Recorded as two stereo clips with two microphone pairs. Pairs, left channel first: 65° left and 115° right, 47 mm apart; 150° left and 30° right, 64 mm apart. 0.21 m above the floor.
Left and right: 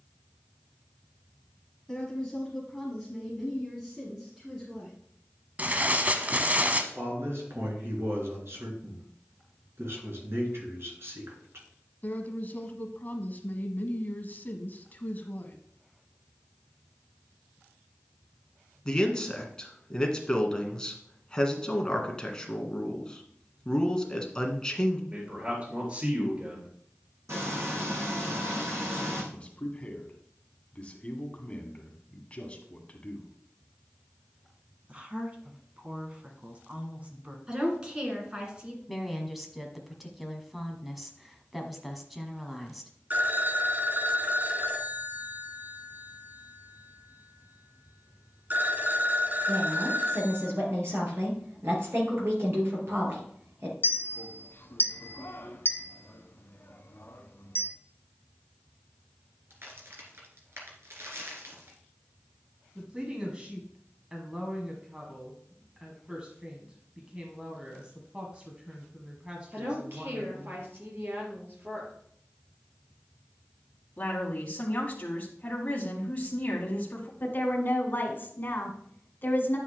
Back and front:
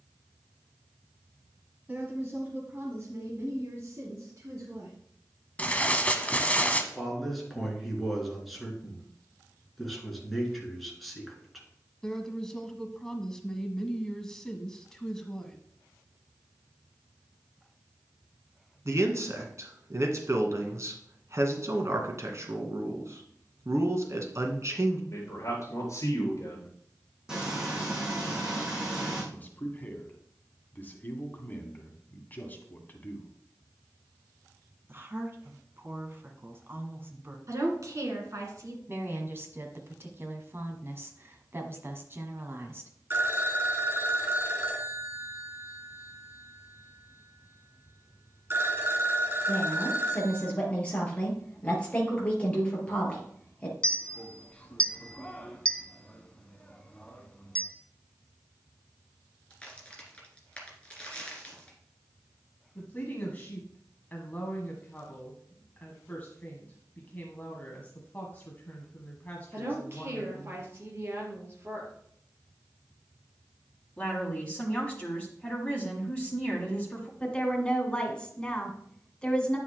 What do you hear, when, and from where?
1.9 s a woman speaking: 5° right, 1.7 m; by 5.0 s 55° right, 2.5 m
5.6 s tearing paper: 155° right, 0.8 m
6.9 s a man speaking: 120° right, 3 m
12.0 s a woman speaking: 75° left, 1.3 m
18.9 s a man speaking: 5° right, 1.7 m
25.1 s a man speaking: 175° right, 4 m
27.3 s frying: 110° right, 5 m
29.3 s a man speaking: 110° left, 1.7 m
34.9 s a woman speaking: 70° right, 1.9 m
37.5 s a woman speaking: 50° right, 2.5 m
38.9 s a woman speaking: 30° right, 1.5 m
43.1 s a phone ringing: 75° right, 1.0 m
49.5 s a woman speaking: 140° right, 4 m
53.8 s a clink: 80° left, 1.4 m
59.5 s a crack: 140° right, 2.5 m
62.8 s a woman speaking: 170° right, 1.5 m
69.5 s a woman speaking: 80° right, 4 m
74.0 s a woman speaking: 90° left, 1.8 m
77.2 s a woman speaking: 80° left, 1.9 m